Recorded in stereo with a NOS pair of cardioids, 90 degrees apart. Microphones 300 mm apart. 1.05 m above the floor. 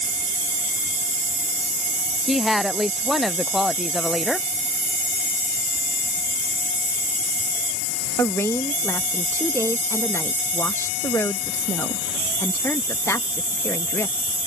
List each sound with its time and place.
2.3 s a woman speaking: straight ahead
8.2 s a woman speaking: 10° left